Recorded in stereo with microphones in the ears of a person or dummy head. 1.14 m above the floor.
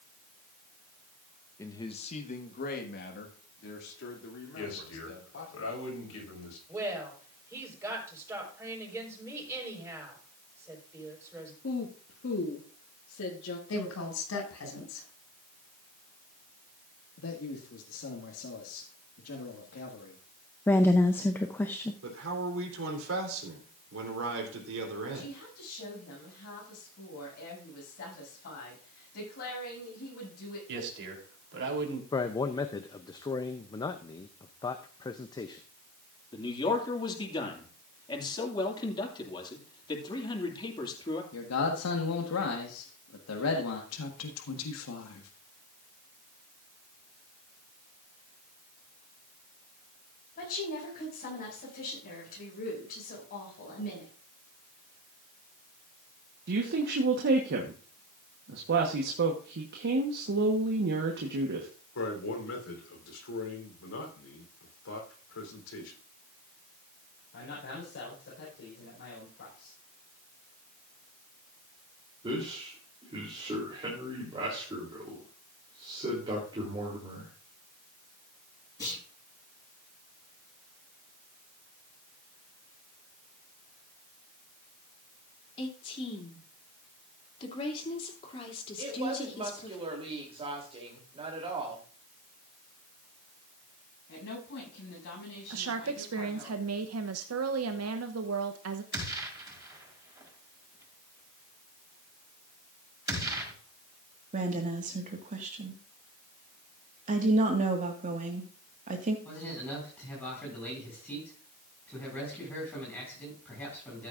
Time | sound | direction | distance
1.6 | a man speaking | 5° left (ahead or behind) | 0.9 m
4.5 | a man speaking | 65° left (ahead or behind) | 5.5 m
6.7 | a woman speaking | 10° right (ahead or behind) | 4.5 m
11.6 | a woman speaking | 70° left (ahead or behind) | 1.9 m
13.7 | a woman speaking | 70° left (ahead or behind) | 6 m
17.2 | a man speaking | 70° left (ahead or behind) | 2 m
20.7 | a woman speaking | 5° left (ahead or behind) | 0.6 m
22.0 | a man speaking | 70° right (ahead or behind) | 3.5 m
25.1 | a woman speaking | 45° left (ahead or behind) | 7 m
30.7 | a man speaking | 60° right (ahead or behind) | 3.5 m
32.1 | a man speaking | 15° left (ahead or behind) | 0.6 m
36.3 | a man speaking | 30° left (ahead or behind) | 2 m
41.3 | a man speaking | 80° left | 1.4 m
43.9 | a woman speaking | 85° left | 1.4 m
50.4 | a woman speaking | 40° left (ahead or behind) | 6.5 m
56.5 | a woman speaking | 65° right (ahead or behind) | 1.2 m
62.0 | a man speaking | 65° left (ahead or behind) | 3.5 m
67.3 | a man speaking | 55° left (ahead or behind) | 4.5 m
72.2 | a man speaking | 30° right (ahead or behind) | 3 m
78.8 | a clunk | 10° left (ahead or behind) | 7.5 m
85.6 | a woman speaking | 40° left (ahead or behind) | 3 m
88.8 | a woman speaking | 35° right (ahead or behind) | 3 m
94.1 | a woman speaking | 50° left (ahead or behind) | 8.5 m
95.5 | a woman speaking | 70° right (ahead or behind) | 0.8 m
98.9 | a gunshot | 15° right (ahead or behind) | 5 m
104.3 | a woman speaking | 40° right (ahead or behind) | 1.7 m
109.2 | a man speaking | 5° left (ahead or behind) | 7.5 m